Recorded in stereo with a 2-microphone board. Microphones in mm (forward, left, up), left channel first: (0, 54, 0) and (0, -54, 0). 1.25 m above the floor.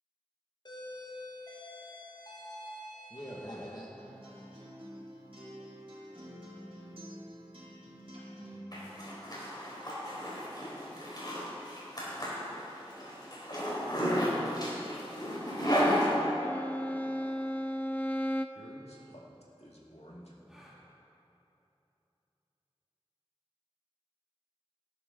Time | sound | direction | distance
0.7 | a doorbell | 40° left (ahead or behind) | 1.7 m
4.0 | a guitar | 55° right (ahead or behind) | 4 m
8.7 | a zipper | 40° left (ahead or behind) | 4 m
16.4 | a violin | 20° left (ahead or behind) | 0.7 m
18.6 | a man speaking | 80° left | 2 m
20.5 | a gasp | 5° right (ahead or behind) | 2 m